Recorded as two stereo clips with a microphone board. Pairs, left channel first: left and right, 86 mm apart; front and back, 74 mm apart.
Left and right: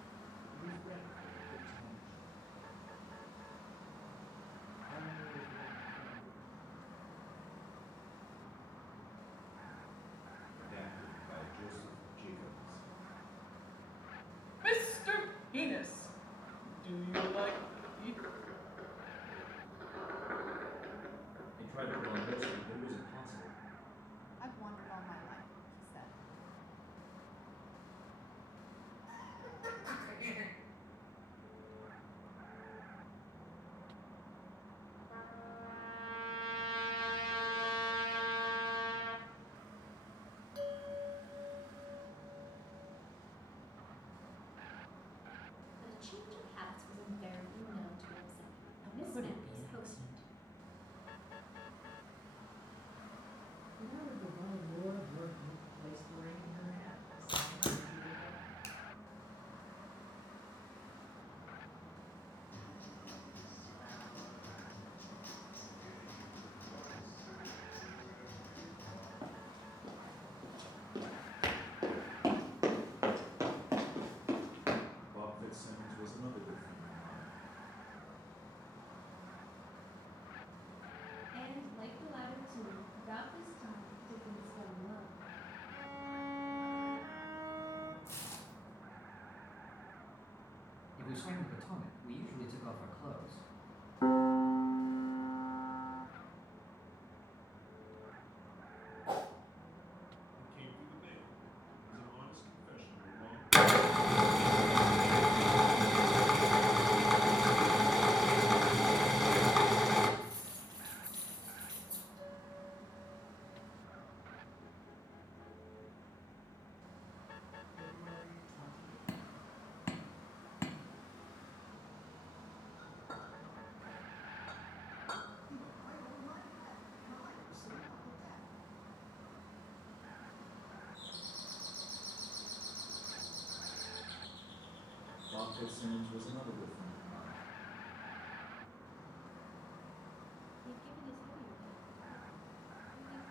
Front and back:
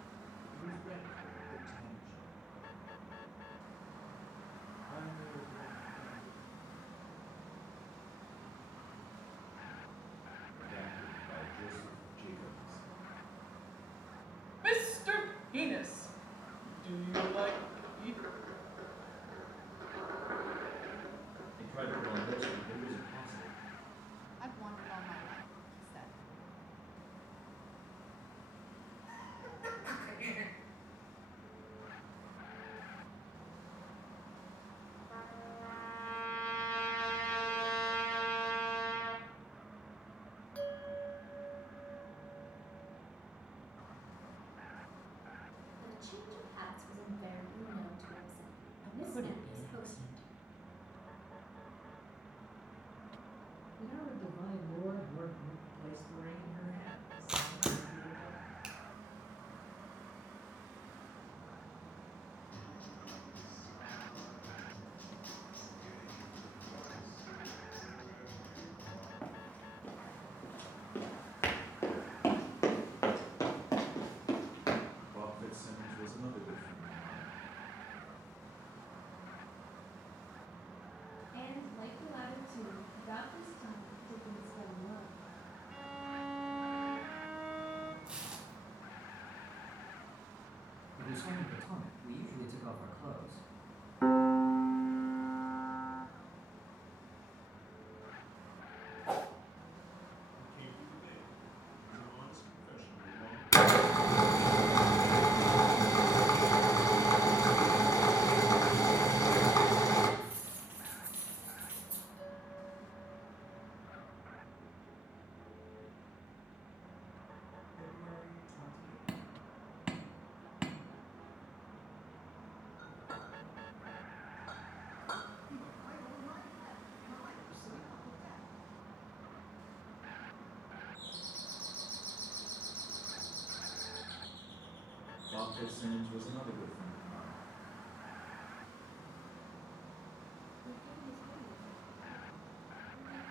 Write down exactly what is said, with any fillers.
regret attention. I regret adapted by Joseph Jacobs. Mister Penis, do you like eat? They tried to run this, but it was impossible. I've wandered all my life, he said. Change of hats was invariably known to Vincent. This would it be an accident? Now the divine Lord of Workman placed the ring in her hat. Was another good friend. And like the latter two, about this time, Dickens fell in love. It was Henry Potomac. We usually took off our clothes. Bob Fitzsimmons was another good friend of mine.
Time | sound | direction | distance
0.5 | a man speaking | 100° right | 3 m
4.9 | a woman speaking | 55° left | 2.5 m
10.5 | a man speaking | 35° left | 4 m
14.6 | a shout | 135° left | 1.1 m
17.1 | a dropped coin | 160° right | 1.5 m
21.6 | a man speaking | 125° right | 1.9 m
24.4 | a woman speaking | 100° left | 1.1 m
29.1 | laughter | 60° right | 4 m
35.1 | a trumpet | 70° left | 3.5 m
40.5 | a bell | 70° right | 0.7 m
45.8 | a woman speaking | 170° left | 2.5 m
48.8 | a woman speaking | 40° right | 1.0 m
53.8 | a man speaking | 75° right | 1.9 m
55.6 | a man speaking | 140° right | 2 m
57.3 | a camera shutter | 100° left | 1.2 m
58.6 | a finger snap | 110° left | 1.2 m
62.5 | a guitar | 45° left | 1.4 m
69.2 | running footsteps | 70° right | 3.5 m
75.1 | a man speaking | 120° right | 4 m
81.3 | a woman speaking | 15° right | 2 m
85.7 | a violin | 105° right | 0.8 m
88.0 | tearing paper | 110° left | 1.5 m
91.0 | a man speaking | 160° left | 2 m
94.0 | a piano | 75° left | 0.7 m
99.1 | a whoosh | 90° right | 3 m
100.4 | a man speaking | 25° right | 2.5 m
103.5 | a drill | straight ahead | 1.1 m
110.2 | keys jangling | 120° right | 4.5 m
112.2 | a bell | 65° right | 1.0 m
117.8 | a man speaking | 15° left | 1.2 m
119.1 | hammering | 110° left | 0.9 m
122.8 | a clink | 35° left | 5 m
125.5 | a man speaking | 120° left | 2.5 m
130.9 | a doorbell | 40° right | 2.5 m
135.3 | a man speaking | 75° right | 3.5 m
140.6 | a woman speaking | 170° left | 2 m